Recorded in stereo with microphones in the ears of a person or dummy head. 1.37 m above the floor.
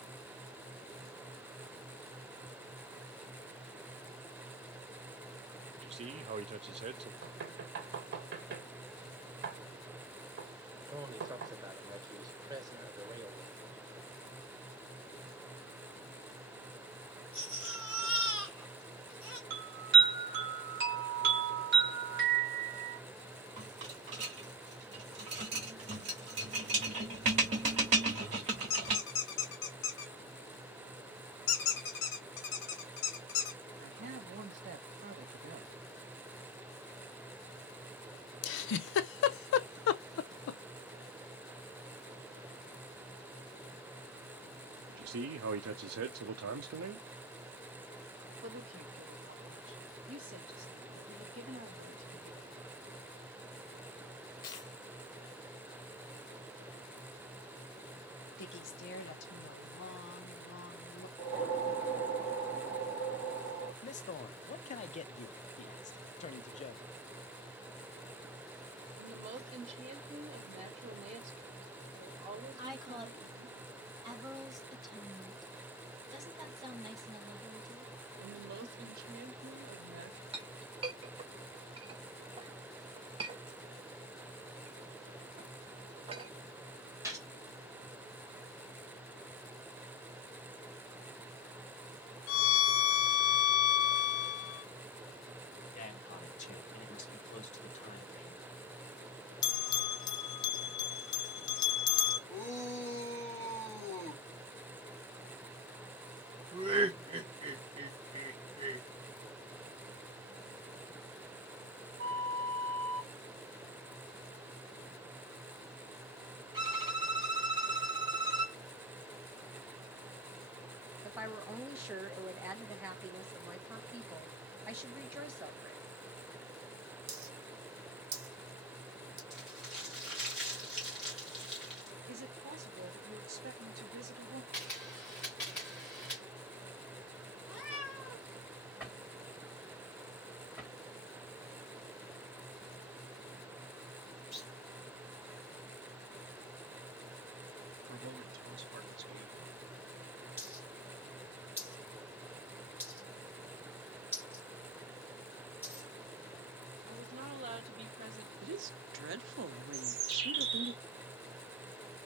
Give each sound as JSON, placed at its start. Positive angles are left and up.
{"t": 5.7, "sound": "a man speaking", "side_deg": -30, "distance_m": 0.5}
{"t": 7.2, "sound": "knocking", "side_deg": -55, "distance_m": 0.8}
{"t": 10.9, "sound": "a man speaking", "side_deg": -20, "distance_m": 0.8}
{"t": 17.3, "sound": "a baby crying", "side_deg": 5, "distance_m": 2.0}
{"t": 19.5, "sound": "a chime", "side_deg": -55, "distance_m": 1.2}
{"t": 23.6, "sound": "a rattle", "side_deg": -30, "distance_m": 1.4}
{"t": 28.7, "sound": "a squeak", "side_deg": 65, "distance_m": 1.1}
{"t": 33.8, "sound": "a man speaking", "side_deg": -45, "distance_m": 0.7}
{"t": 38.4, "sound": "a giggle", "side_deg": 70, "distance_m": 0.5}
{"t": 44.9, "sound": "a man speaking", "side_deg": -75, "distance_m": 0.6}
{"t": 48.4, "sound": "a woman speaking", "side_deg": -35, "distance_m": 1.4}
{"t": 54.4, "sound": "a dropped coin", "side_deg": 25, "distance_m": 0.7}
{"t": 58.4, "sound": "a woman speaking", "side_deg": 70, "distance_m": 1.3}
{"t": 61.2, "sound": "a whoosh", "side_deg": -10, "distance_m": 1.9}
{"t": 63.8, "sound": "a man speaking", "side_deg": 40, "distance_m": 0.5}
{"t": 69.0, "sound": "a woman speaking", "side_deg": -35, "distance_m": 0.7}
{"t": 72.6, "sound": "a woman speaking", "side_deg": -20, "distance_m": 1.6}
{"t": 78.2, "sound": "a woman speaking", "side_deg": -55, "distance_m": 0.8}
{"t": 80.3, "sound": "a clink", "side_deg": -30, "distance_m": 0.8}
{"t": 87.0, "sound": "a gunshot", "side_deg": -15, "distance_m": 1.1}
{"t": 92.3, "sound": "a violin", "side_deg": 80, "distance_m": 0.6}
{"t": 95.7, "sound": "a man speaking", "side_deg": 40, "distance_m": 1.1}
{"t": 99.4, "sound": "a bell", "side_deg": 20, "distance_m": 0.7}
{"t": 102.3, "sound": "a shout", "side_deg": 15, "distance_m": 2.0}
{"t": 106.5, "sound": "laughter", "side_deg": -25, "distance_m": 1.1}
{"t": 112.0, "sound": "a flute", "side_deg": -65, "distance_m": 0.8}
{"t": 116.5, "sound": "a violin", "side_deg": -20, "distance_m": 2.5}
{"t": 121.0, "sound": "a woman speaking", "side_deg": -5, "distance_m": 1.0}
{"t": 127.1, "sound": "a dropped coin", "side_deg": -50, "distance_m": 2.5}
{"t": 129.3, "sound": "crumpling", "side_deg": 0, "distance_m": 2.0}
{"t": 132.1, "sound": "a woman speaking", "side_deg": -50, "distance_m": 0.9}
{"t": 134.5, "sound": "a camera shutter", "side_deg": 10, "distance_m": 1.7}
{"t": 137.5, "sound": "a cat meowing", "side_deg": 0, "distance_m": 2.0}
{"t": 138.8, "sound": "a drawer", "side_deg": -5, "distance_m": 2.5}
{"t": 144.3, "sound": "a clunk", "side_deg": 0, "distance_m": 1.7}
{"t": 147.9, "sound": "a man speaking", "side_deg": -60, "distance_m": 0.9}
{"t": 150.4, "sound": "a dropped coin", "side_deg": -5, "distance_m": 2.5}
{"t": 156.9, "sound": "a woman speaking", "side_deg": -35, "distance_m": 1.3}
{"t": 158.4, "sound": "a woman speaking", "side_deg": -65, "distance_m": 0.6}
{"t": 159.7, "sound": "a bird", "side_deg": -70, "distance_m": 0.9}